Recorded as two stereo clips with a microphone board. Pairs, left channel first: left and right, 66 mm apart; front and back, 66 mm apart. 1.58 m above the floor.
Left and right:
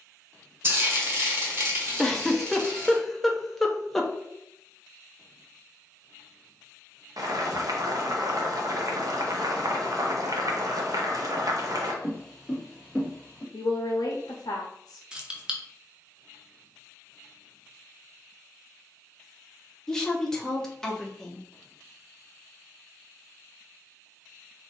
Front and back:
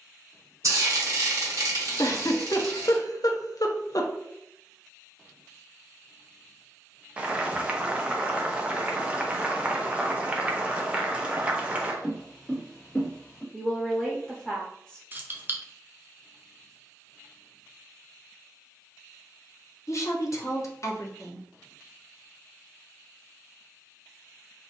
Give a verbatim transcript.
We will relate the facts. He shall be told everything.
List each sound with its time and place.
0.6 s frying: 140° right, 1.3 m
2.0 s a giggle: 5° left, 0.6 m
7.2 s boiling: 110° right, 0.7 m
12.0 s footsteps: 120° left, 1.6 m; by 13.4 s 55° right, 2 m
13.5 s a woman speaking: 90° left, 0.7 m
15.1 s keys jangling: 155° right, 0.6 m
19.9 s a woman speaking: 10° left, 0.8 m